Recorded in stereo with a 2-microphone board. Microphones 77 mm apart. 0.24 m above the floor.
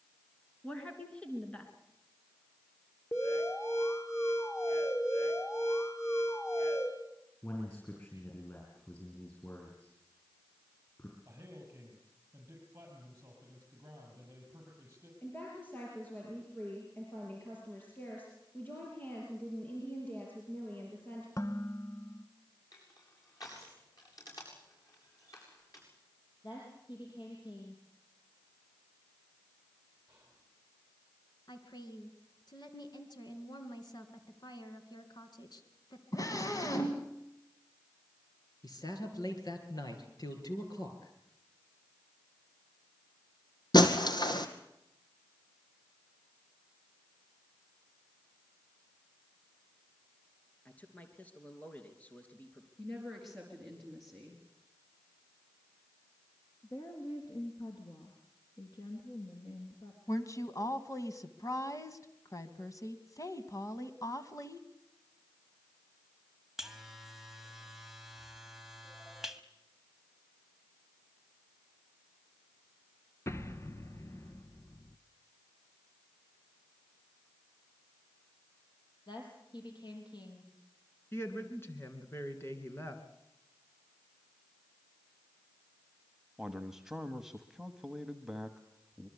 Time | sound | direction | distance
0.6 | a woman speaking | 15° left (ahead or behind) | 3 m
3.1 | an alarm | 35° left (ahead or behind) | 3 m
7.4 | a man speaking | 25° left (ahead or behind) | 5.5 m
11.2 | a man speaking | 25° right (ahead or behind) | 7 m
15.2 | a woman speaking | 25° left (ahead or behind) | 6 m
21.4 | dishes clattering | 40° left (ahead or behind) | 1.6 m
22.7 | crushing | 50° left (ahead or behind) | 8 m
26.4 | a woman speaking | 75° left (ahead or behind) | 5.5 m
30.1 | whispering | 15° right (ahead or behind) | 7 m
31.5 | a woman speaking | 60° left (ahead or behind) | 3 m
36.1 | a scream | 50° left (ahead or behind) | 1.9 m
38.6 | a man speaking | 55° left (ahead or behind) | 4 m
43.7 | breaking glass | 65° left (ahead or behind) | 2 m
50.6 | a man speaking | 20° left (ahead or behind) | 3 m
52.8 | a woman speaking | centre (ahead or behind) | 4 m
56.6 | a woman speaking | 60° left (ahead or behind) | 3 m
60.1 | a woman speaking | 45° left (ahead or behind) | 1.7 m
66.6 | a buzzer | 5° right (ahead or behind) | 1.5 m
73.3 | an explosion | 35° left (ahead or behind) | 1.0 m
79.1 | a woman speaking | 70° left (ahead or behind) | 7 m
81.1 | a woman speaking | 30° left (ahead or behind) | 2.5 m
86.4 | a man speaking | 5° right (ahead or behind) | 1.2 m